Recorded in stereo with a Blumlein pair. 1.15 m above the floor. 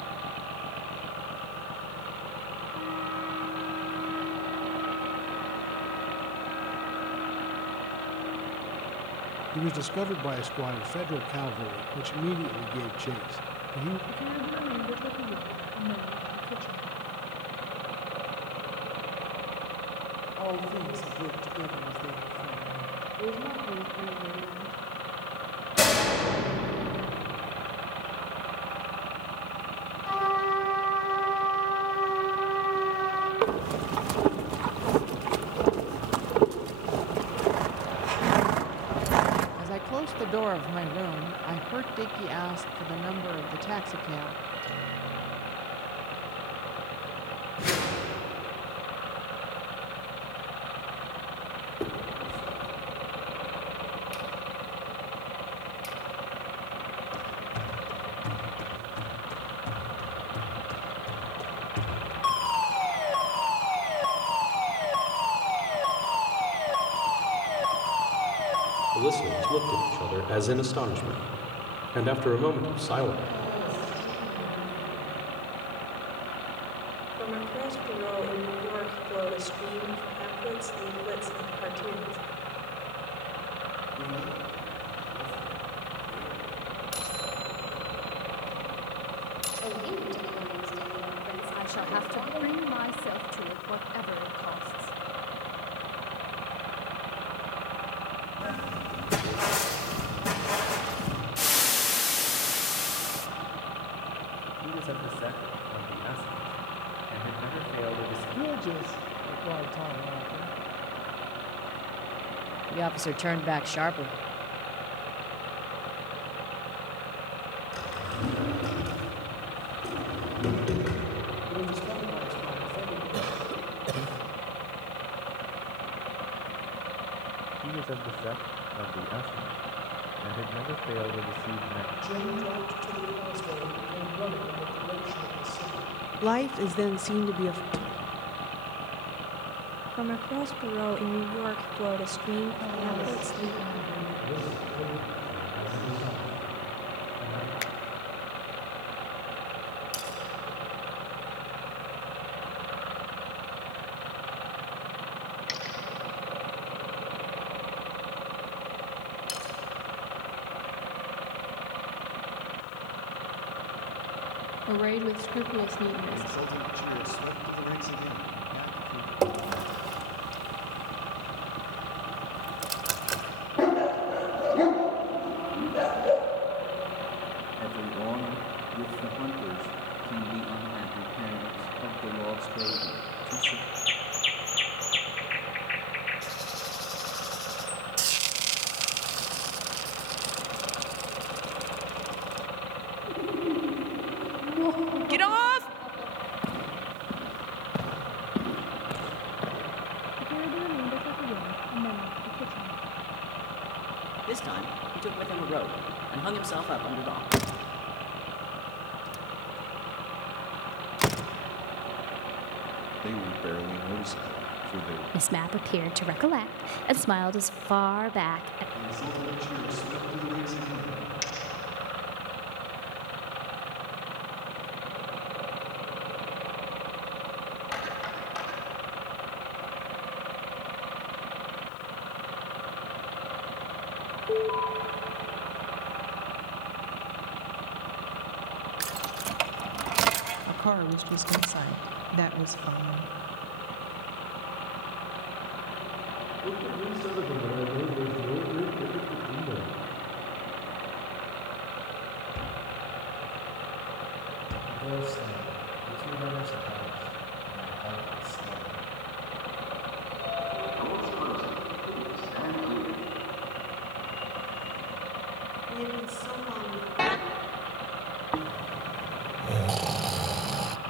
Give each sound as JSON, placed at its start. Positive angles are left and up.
{"t": 2.7, "sound": "a flute", "azimuth_deg": 35, "distance_m": 3.0}
{"t": 9.5, "sound": "a man speaking", "azimuth_deg": 0, "distance_m": 0.7}
{"t": 14.1, "sound": "a woman speaking", "azimuth_deg": 55, "distance_m": 1.9}
{"t": 20.4, "sound": "a woman speaking", "azimuth_deg": 40, "distance_m": 2.0}
{"t": 23.2, "sound": "a woman speaking", "azimuth_deg": -25, "distance_m": 1.6}
{"t": 25.8, "sound": "a door slam", "azimuth_deg": 20, "distance_m": 3.5}
{"t": 30.1, "sound": "a trumpet", "azimuth_deg": 10, "distance_m": 4.5}
{"t": 33.4, "sound": "breathing", "azimuth_deg": -35, "distance_m": 0.9}
{"t": 39.6, "sound": "a woman speaking", "azimuth_deg": -25, "distance_m": 0.6}
{"t": 44.5, "sound": "a microwave", "azimuth_deg": -65, "distance_m": 1.1}
{"t": 47.6, "sound": "a whoosh", "azimuth_deg": 50, "distance_m": 7.0}
{"t": 51.8, "sound": "a finger snap", "azimuth_deg": 15, "distance_m": 3.0}
{"t": 57.1, "sound": "running footsteps", "azimuth_deg": 55, "distance_m": 3.5}
{"t": 62.2, "sound": "a fire alarm", "azimuth_deg": 40, "distance_m": 3.5}
{"t": 69.0, "sound": "a man speaking", "azimuth_deg": 15, "distance_m": 3.0}
{"t": 73.2, "sound": "a woman speaking", "azimuth_deg": 70, "distance_m": 4.5}
{"t": 77.2, "sound": "a woman speaking", "azimuth_deg": 5, "distance_m": 3.0}
{"t": 84.0, "sound": "a bicycle bell", "azimuth_deg": 35, "distance_m": 9.0}
{"t": 89.6, "sound": "a woman speaking", "azimuth_deg": 30, "distance_m": 5.5}
{"t": 91.5, "sound": "a woman speaking", "azimuth_deg": 60, "distance_m": 0.6}
{"t": 98.4, "sound": "footsteps", "azimuth_deg": 40, "distance_m": 4.5}
{"t": 101.4, "sound": "frying", "azimuth_deg": 20, "distance_m": 1.1}
{"t": 104.6, "sound": "a man speaking", "azimuth_deg": 50, "distance_m": 3.0}
{"t": 108.3, "sound": "a man speaking", "azimuth_deg": 35, "distance_m": 0.8}
{"t": 112.7, "sound": "a woman speaking", "azimuth_deg": 5, "distance_m": 0.7}
{"t": 117.7, "sound": "a drawer", "azimuth_deg": 30, "distance_m": 10.0}
{"t": 121.5, "sound": "a man speaking", "azimuth_deg": 25, "distance_m": 4.0}
{"t": 123.1, "sound": "a cough", "azimuth_deg": -40, "distance_m": 1.5}
{"t": 127.6, "sound": "a man speaking", "azimuth_deg": 20, "distance_m": 0.9}
{"t": 131.9, "sound": "a woman speaking", "azimuth_deg": 15, "distance_m": 4.5}
{"t": 136.2, "sound": "a woman speaking", "azimuth_deg": 15, "distance_m": 0.7}
{"t": 137.7, "sound": "a thud", "azimuth_deg": 20, "distance_m": 1.6}
{"t": 140.0, "sound": "a woman speaking", "azimuth_deg": -25, "distance_m": 0.6}
{"t": 142.6, "sound": "a woman speaking", "azimuth_deg": 45, "distance_m": 9.0}
{"t": 144.2, "sound": "a man speaking", "azimuth_deg": 60, "distance_m": 5.5}
{"t": 147.6, "sound": "a finger snap", "azimuth_deg": 40, "distance_m": 0.6}
{"t": 149.9, "sound": "cutlery clinking", "azimuth_deg": 50, "distance_m": 5.0}
{"t": 155.5, "sound": "a dropped coin", "azimuth_deg": 15, "distance_m": 6.0}
{"t": 159.3, "sound": "cutlery clinking", "azimuth_deg": 25, "distance_m": 5.0}
{"t": 164.7, "sound": "a woman speaking", "azimuth_deg": 55, "distance_m": 1.1}
{"t": 166.1, "sound": "a man speaking", "azimuth_deg": 65, "distance_m": 1.5}
{"t": 169.2, "sound": "dripping", "azimuth_deg": -20, "distance_m": 1.8}
{"t": 173.6, "sound": "a dog barking", "azimuth_deg": 35, "distance_m": 5.5}
{"t": 177.6, "sound": "a man speaking", "azimuth_deg": 20, "distance_m": 1.9}
{"t": 182.6, "sound": "a bird", "azimuth_deg": 25, "distance_m": 1.8}
{"t": 188.0, "sound": "frying", "azimuth_deg": -50, "distance_m": 0.6}
{"t": 193.1, "sound": "laughter", "azimuth_deg": 35, "distance_m": 1.9}
{"t": 195.1, "sound": "a shout", "azimuth_deg": -35, "distance_m": 0.6}
{"t": 196.4, "sound": "footsteps", "azimuth_deg": 45, "distance_m": 7.0}
{"t": 200.2, "sound": "a woman speaking", "azimuth_deg": 45, "distance_m": 0.5}
{"t": 204.3, "sound": "a man speaking", "azimuth_deg": 40, "distance_m": 1.8}
{"t": 207.3, "sound": "a door slam", "azimuth_deg": 5, "distance_m": 0.7}
{"t": 213.0, "sound": "a man speaking", "azimuth_deg": 0, "distance_m": 1.6}
{"t": 215.1, "sound": "a woman speaking", "azimuth_deg": -50, "distance_m": 0.5}
{"t": 218.7, "sound": "a man speaking", "azimuth_deg": 40, "distance_m": 8.5}
{"t": 221.2, "sound": "a dropped coin", "azimuth_deg": 40, "distance_m": 4.5}
{"t": 227.7, "sound": "knocking", "azimuth_deg": 35, "distance_m": 10.0}
{"t": 234.3, "sound": "an alarm", "azimuth_deg": 40, "distance_m": 4.0}
{"t": 238.8, "sound": "keys jangling", "azimuth_deg": -30, "distance_m": 1.0}
{"t": 240.5, "sound": "a woman speaking", "azimuth_deg": -70, "distance_m": 0.6}
{"t": 246.4, "sound": "a man speaking", "azimuth_deg": 10, "distance_m": 4.5}
{"t": 252.3, "sound": "a thud", "azimuth_deg": 20, "distance_m": 3.5}
{"t": 254.7, "sound": "a man speaking", "azimuth_deg": 15, "distance_m": 7.5}
{"t": 260.0, "sound": "a sliding door", "azimuth_deg": 65, "distance_m": 4.0}
{"t": 265.7, "sound": "a woman speaking", "azimuth_deg": 15, "distance_m": 5.5}
{"t": 267.0, "sound": "a bell", "azimuth_deg": 10, "distance_m": 1.8}
{"t": 268.3, "sound": "snoring", "azimuth_deg": -15, "distance_m": 0.5}